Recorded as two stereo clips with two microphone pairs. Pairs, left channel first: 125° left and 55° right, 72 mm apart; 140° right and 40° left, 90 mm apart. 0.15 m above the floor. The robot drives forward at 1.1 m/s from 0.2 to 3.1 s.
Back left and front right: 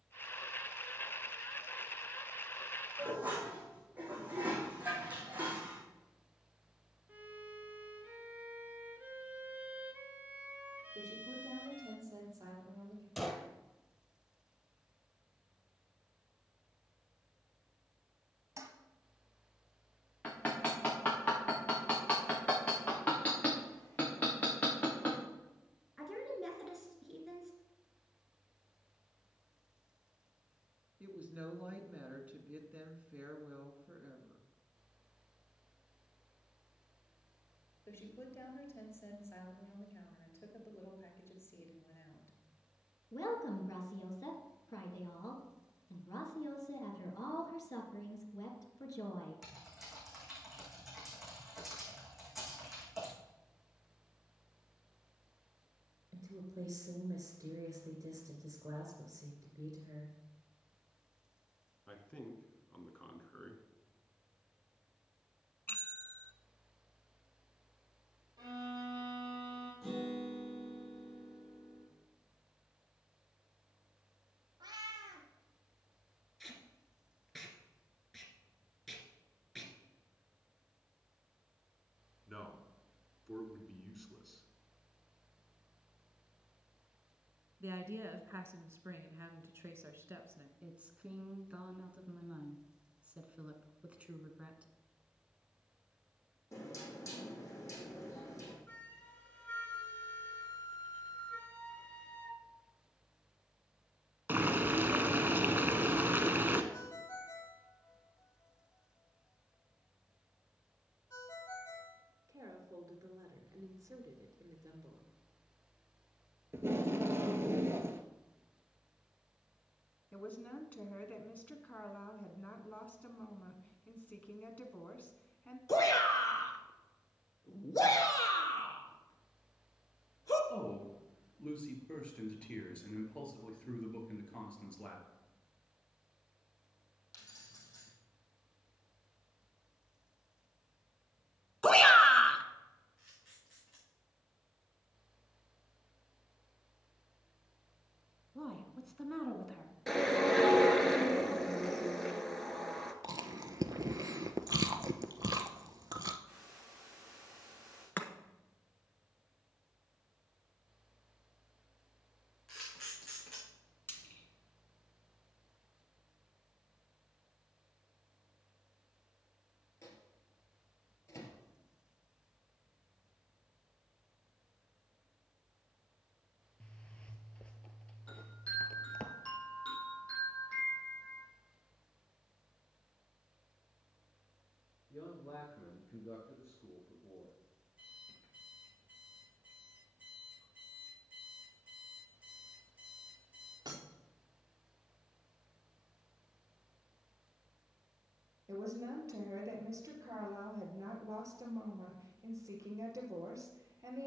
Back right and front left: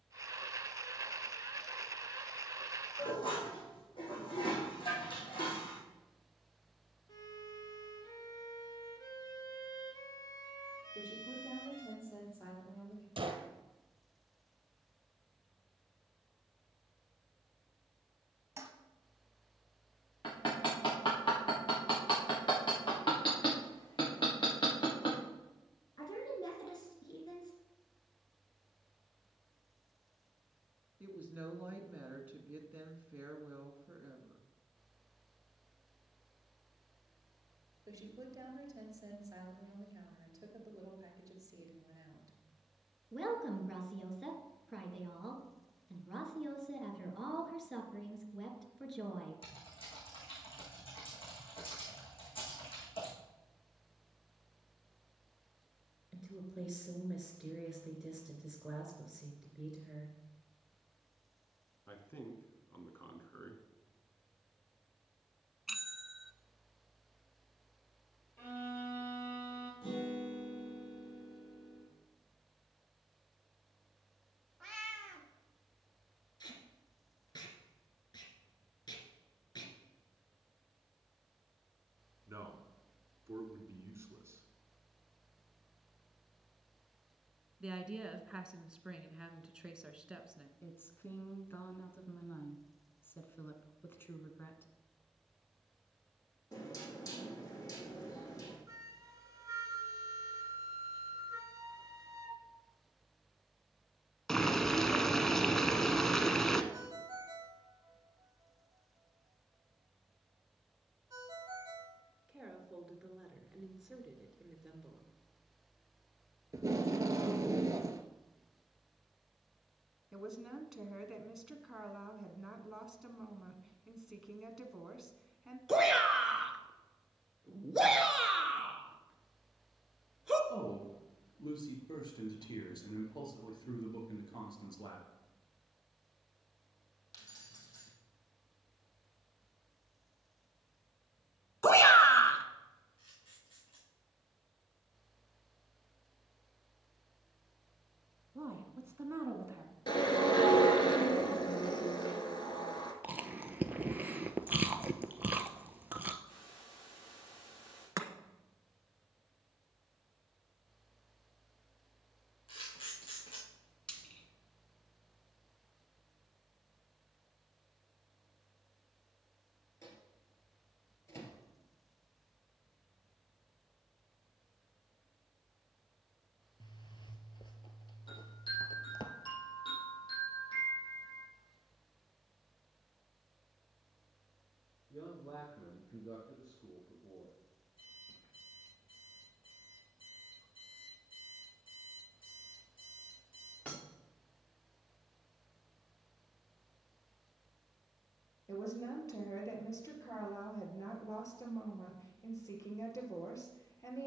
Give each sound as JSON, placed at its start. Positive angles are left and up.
{"t": 3.0, "sound": "dishes clattering", "azimuth_deg": -120, "distance_m": 4.5}
{"t": 7.1, "sound": "a violin", "azimuth_deg": -115, "distance_m": 1.3}
{"t": 10.9, "sound": "a woman speaking", "azimuth_deg": -90, "distance_m": 5.0}
{"t": 13.2, "sound": "a gunshot", "azimuth_deg": 35, "distance_m": 1.5}
{"t": 18.6, "sound": "a toilet flushing", "azimuth_deg": -20, "distance_m": 1.9}
{"t": 20.2, "sound": "hammering", "azimuth_deg": -165, "distance_m": 4.5}
{"t": 26.0, "sound": "a woman speaking", "azimuth_deg": -140, "distance_m": 2.0}
{"t": 31.0, "sound": "a woman speaking", "azimuth_deg": -10, "distance_m": 1.6}
{"t": 37.9, "sound": "a woman speaking", "azimuth_deg": 85, "distance_m": 3.0}
{"t": 43.1, "sound": "a woman speaking", "azimuth_deg": 130, "distance_m": 2.5}
{"t": 49.4, "sound": "typing on a keyboard", "azimuth_deg": -140, "distance_m": 6.5}
{"t": 56.1, "sound": "a woman speaking", "azimuth_deg": -45, "distance_m": 2.5}
{"t": 61.9, "sound": "a man speaking", "azimuth_deg": 180, "distance_m": 1.5}
{"t": 65.7, "sound": "a bell", "azimuth_deg": 125, "distance_m": 0.5}
{"t": 68.4, "sound": "a violin", "azimuth_deg": -75, "distance_m": 4.5}
{"t": 69.8, "sound": "a guitar", "azimuth_deg": -145, "distance_m": 4.5}
{"t": 74.6, "sound": "a cat meowing", "azimuth_deg": -50, "distance_m": 2.5}
{"t": 76.4, "sound": "tape being pulled", "azimuth_deg": -145, "distance_m": 2.0}
{"t": 82.3, "sound": "a man speaking", "azimuth_deg": 35, "distance_m": 1.9}
{"t": 87.6, "sound": "a woman speaking", "azimuth_deg": -35, "distance_m": 1.3}
{"t": 90.6, "sound": "a woman speaking", "azimuth_deg": -105, "distance_m": 1.6}
{"t": 96.5, "sound": "knocking", "azimuth_deg": 170, "distance_m": 4.0}
{"t": 98.7, "sound": "a flute", "azimuth_deg": 70, "distance_m": 1.4}
{"t": 104.3, "sound": "boiling", "azimuth_deg": -55, "distance_m": 1.0}
{"t": 106.7, "sound": "a ringtone", "azimuth_deg": 90, "distance_m": 2.5}
{"t": 112.3, "sound": "a woman speaking", "azimuth_deg": -40, "distance_m": 2.5}
{"t": 116.5, "sound": "tape being pulled", "azimuth_deg": -5, "distance_m": 1.0}
{"t": 120.1, "sound": "a woman speaking", "azimuth_deg": 120, "distance_m": 1.3}
{"t": 125.7, "sound": "a shout", "azimuth_deg": 125, "distance_m": 2.0}
{"t": 130.5, "sound": "a man speaking", "azimuth_deg": -165, "distance_m": 3.0}
{"t": 137.1, "sound": "keys jangling", "azimuth_deg": 165, "distance_m": 3.5}
{"t": 141.6, "sound": "a shout", "azimuth_deg": -165, "distance_m": 1.2}
{"t": 143.0, "sound": "a camera shutter", "azimuth_deg": -140, "distance_m": 6.5}
{"t": 148.3, "sound": "a woman speaking", "azimuth_deg": 40, "distance_m": 1.7}
{"t": 149.9, "sound": "a whoosh", "azimuth_deg": -150, "distance_m": 1.3}
{"t": 153.0, "sound": "chewing", "azimuth_deg": -30, "distance_m": 0.8}
{"t": 156.3, "sound": "a hiss", "azimuth_deg": -135, "distance_m": 6.5}
{"t": 158.0, "sound": "chopping", "azimuth_deg": 75, "distance_m": 1.0}
{"t": 162.5, "sound": "a camera shutter", "azimuth_deg": -150, "distance_m": 5.5}
{"t": 163.9, "sound": "frying", "azimuth_deg": 150, "distance_m": 1.9}
{"t": 169.8, "sound": "a microwave", "azimuth_deg": 170, "distance_m": 3.0}
{"t": 176.6, "sound": "a zipper", "azimuth_deg": -160, "distance_m": 1.0}
{"t": 178.1, "sound": "a chime", "azimuth_deg": -160, "distance_m": 5.5}
{"t": 184.9, "sound": "a man speaking", "azimuth_deg": 170, "distance_m": 6.0}
{"t": 187.8, "sound": "an alarm clock", "azimuth_deg": -125, "distance_m": 6.0}
{"t": 193.7, "sound": "breaking glass", "azimuth_deg": -65, "distance_m": 3.5}
{"t": 198.5, "sound": "a woman speaking", "azimuth_deg": -90, "distance_m": 3.0}